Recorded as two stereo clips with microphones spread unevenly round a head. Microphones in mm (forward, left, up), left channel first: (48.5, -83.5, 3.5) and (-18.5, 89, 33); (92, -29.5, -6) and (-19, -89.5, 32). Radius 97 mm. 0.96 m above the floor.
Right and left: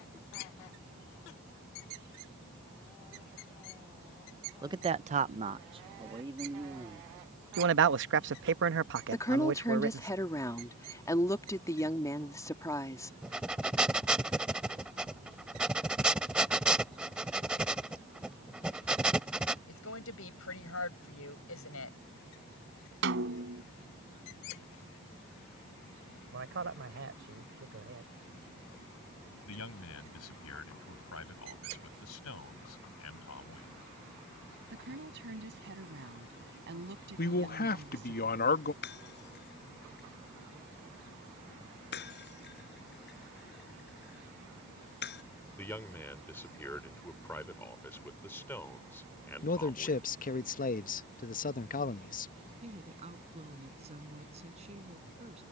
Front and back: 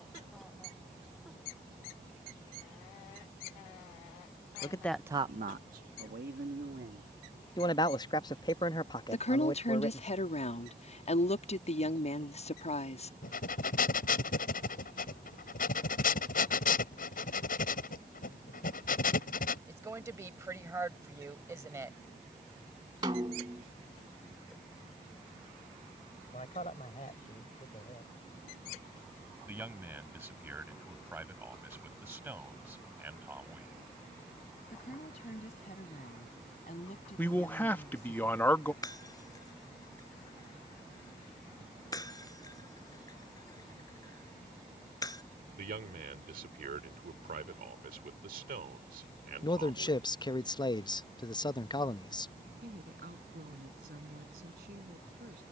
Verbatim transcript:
Look at that top notch. A wave in the wind. She went about with scraps of paper in her pocket. The colonel which turned his head around and looked at the young man with surprise. It's going to be pretty hard for you, isn't it? When I caught up my hat, she took her head. The young man disappeared into a private office with the Stones and Tom Wayne. The colonel turned his head around and looked at We will have to be on our go. The young man disappeared into a private office with the Stones and Northern Tom ships Wayne. Carried slaves to the southern colonies.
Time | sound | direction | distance
4.6 | a man speaking | 35° left | ?
7.6 | a man speaking | 90° left | ?
9.1 | a woman speaking | 5° left | ?
13.2 | breathing | 25° left | ?
19.7 | a woman speaking | 85° right | ?
23.0 | a snare drum | 140° left | ?
26.3 | a man speaking | 85° left | ?
29.4 | a man speaking | 80° right | ?
34.7 | a woman speaking | 85° left | ?
37.2 | a man speaking | 40° right | ?
38.8 | breaking glass | 35° right | ?
45.5 | a man speaking | 150° right | ?
49.4 | a man speaking | 25° right | ?
52.6 | a woman speaking | 170° left | ?